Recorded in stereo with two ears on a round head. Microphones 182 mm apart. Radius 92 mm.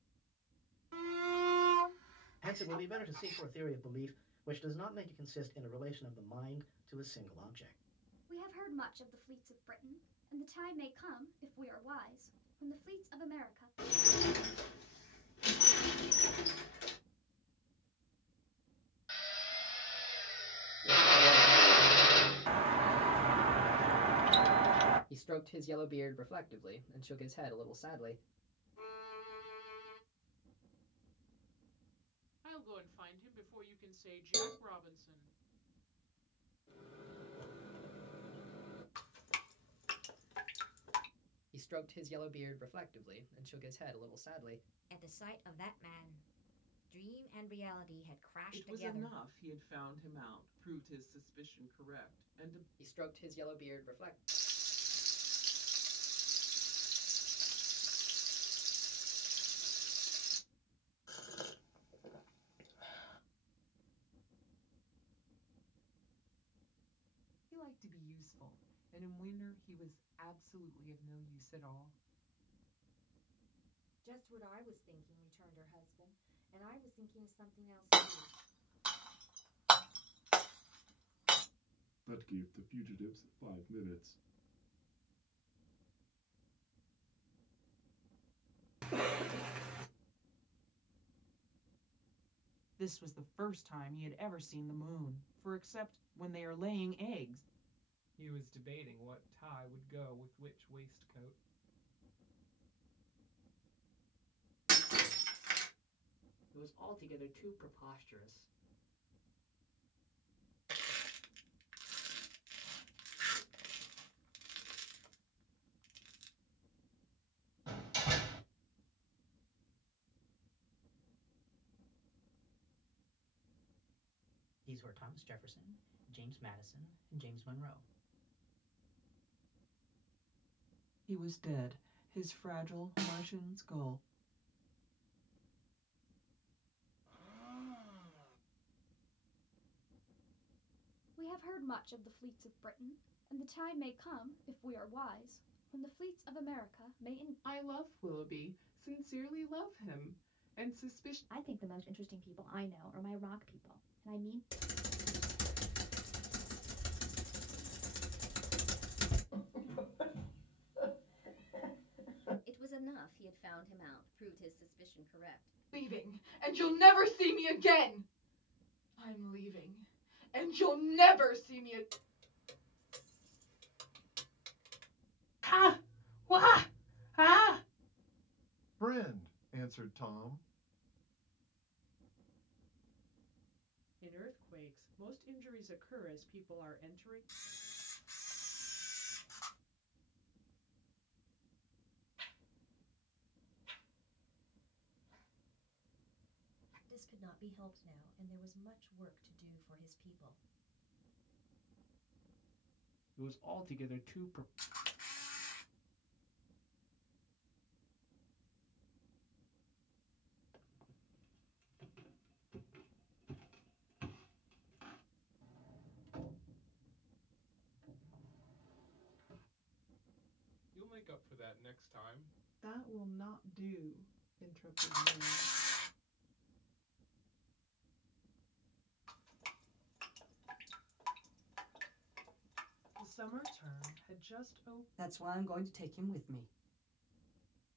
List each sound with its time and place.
0.9 s a shout: 65° right (ahead or behind), 1.0 m; by 3.4 s 35° right (ahead or behind), 1.2 m
2.4 s a man speaking: 5° left (ahead or behind), 1.4 m
8.3 s a woman speaking: 50° right (ahead or behind), 1.5 m
13.8 s dishes clattering: 55° left (ahead or behind), 0.8 m
19.1 s a drill: 20° left (ahead or behind), 1.7 m
22.5 s a doorbell: 30° right (ahead or behind), 0.5 m
25.1 s a man speaking: 25° left (ahead or behind), 0.6 m
28.8 s a violin: 80° left, 0.7 m
32.4 s a woman speaking: 85° right, 0.8 m
34.3 s a cowbell: 5° right (ahead or behind), 0.7 m
36.7 s a microwave: 30° left (ahead or behind), 0.9 m
39.0 s dripping: 60° left (ahead or behind), 0.7 m
41.5 s a man speaking: 40° right (ahead or behind), 0.7 m
44.9 s a woman speaking: 40° left (ahead or behind), 0.5 m
48.5 s a woman speaking: 55° right (ahead or behind), 1.4 m
52.8 s a man speaking: 40° left (ahead or behind), 1.1 m
54.3 s frying: 45° right (ahead or behind), 1.0 m
61.1 s a gasp: 15° left (ahead or behind), 0.6 m
67.5 s a woman speaking: 10° left (ahead or behind), 1.2 m
74.0 s a woman speaking: 25° right (ahead or behind), 1.4 m
77.9 s hammering: 5° right (ahead or behind), 0.5 m
82.1 s a man speaking: 40° right (ahead or behind), 1.8 m
88.8 s a cough: 5° right (ahead or behind), 0.5 m
92.8 s a woman speaking: centre (ahead or behind), 0.9 m
98.2 s a man speaking: 25° right (ahead or behind), 0.7 m
104.7 s breaking glass: 40° right (ahead or behind), 1.2 m
106.5 s a man speaking: 55° left (ahead or behind), 1.0 m
110.7 s crushing: 65° right (ahead or behind), 0.8 m
117.7 s a door slam: 20° right (ahead or behind), 1.6 m
124.7 s a man speaking: 25° right (ahead or behind), 1.4 m
131.1 s a woman speaking: 10° right (ahead or behind), 1.1 m
133.0 s a snare drum: 50° right (ahead or behind), 0.5 m
137.1 s a blender: 10° right (ahead or behind), 0.8 m
141.2 s a woman speaking: 20° left (ahead or behind), 0.5 m
147.4 s a woman speaking: 15° left (ahead or behind), 1.6 m
151.3 s a woman speaking: 10° right (ahead or behind), 1.1 m
154.5 s typing on a keyboard: 25° left (ahead or behind), 1.1 m
159.3 s laughter: 30° left (ahead or behind), 0.9 m
162.5 s a woman speaking: 40° left (ahead or behind), 0.8 m
165.7 s a shout: 30° left (ahead or behind), 1.4 m
171.9 s keys jangling: 45° right (ahead or behind), 1.4 m
175.4 s a scream: 15° left (ahead or behind), 1.1 m
178.8 s a man speaking: 15° left (ahead or behind), 0.9 m
184.0 s a woman speaking: 65° right (ahead or behind), 0.9 m
187.3 s a camera shutter: 15° left (ahead or behind), 0.6 m
192.2 s a whoosh: 30° right (ahead or behind), 1.7 m
196.9 s a woman speaking: 55° right (ahead or behind), 1.1 m
203.2 s a man speaking: 40° left (ahead or behind), 0.6 m
204.6 s a camera shutter: 45° left (ahead or behind), 1.1 m
210.5 s a squeak: 5° right (ahead or behind), 1.0 m
215.4 s a sliding door: 70° right (ahead or behind), 0.8 m
220.7 s a man speaking: 35° right (ahead or behind), 1.5 m
222.6 s a woman speaking: 5° right (ahead or behind), 1.1 m
224.8 s a camera shutter: 25° left (ahead or behind), 1.0 m
229.1 s dripping: centre (ahead or behind), 1.4 m
233.0 s a woman speaking: 30° right (ahead or behind), 1.6 m
235.0 s a man speaking: 15° right (ahead or behind), 1.1 m